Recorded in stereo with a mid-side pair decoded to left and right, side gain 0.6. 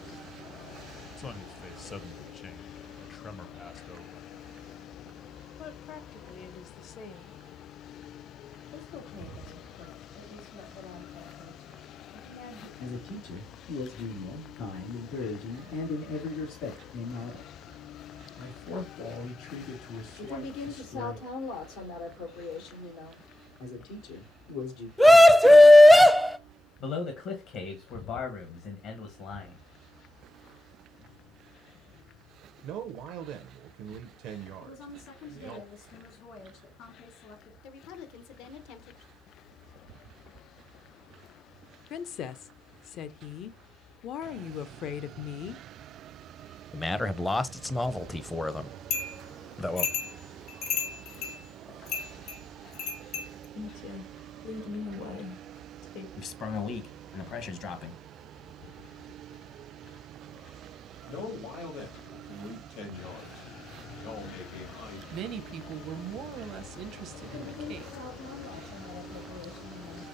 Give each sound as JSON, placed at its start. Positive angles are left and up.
{"t": 1.2, "sound": "a man speaking", "azimuth_deg": 30, "distance_m": 0.6}
{"t": 5.6, "sound": "a woman speaking", "azimuth_deg": 55, "distance_m": 0.8}
{"t": 8.7, "sound": "a woman speaking", "azimuth_deg": 70, "distance_m": 3.5}
{"t": 12.8, "sound": "a man speaking", "azimuth_deg": 70, "distance_m": 2.5}
{"t": 18.4, "sound": "a man speaking", "azimuth_deg": 70, "distance_m": 2.5}
{"t": 20.2, "sound": "a woman speaking", "azimuth_deg": 70, "distance_m": 3.5}
{"t": 23.6, "sound": "a man speaking", "azimuth_deg": 70, "distance_m": 3.5}
{"t": 25.0, "sound": "a scream", "azimuth_deg": 0, "distance_m": 0.5}
{"t": 26.8, "sound": "a man speaking", "azimuth_deg": 60, "distance_m": 1.0}
{"t": 32.6, "sound": "a man speaking", "azimuth_deg": -65, "distance_m": 0.6}
{"t": 34.6, "sound": "a woman speaking", "azimuth_deg": 60, "distance_m": 1.7}
{"t": 37.6, "sound": "a woman speaking", "azimuth_deg": 70, "distance_m": 0.8}
{"t": 41.9, "sound": "a woman speaking", "azimuth_deg": 55, "distance_m": 0.5}
{"t": 46.7, "sound": "a man speaking", "azimuth_deg": 10, "distance_m": 0.5}
{"t": 48.9, "sound": "a bell", "azimuth_deg": 65, "distance_m": 1.3}
{"t": 53.5, "sound": "a woman speaking", "azimuth_deg": 65, "distance_m": 2.5}
{"t": 56.2, "sound": "a man speaking", "azimuth_deg": 50, "distance_m": 1.0}
{"t": 61.1, "sound": "a man speaking", "azimuth_deg": 70, "distance_m": 3.5}
{"t": 65.1, "sound": "a woman speaking", "azimuth_deg": -55, "distance_m": 0.7}
{"t": 67.2, "sound": "a woman speaking", "azimuth_deg": 65, "distance_m": 2.5}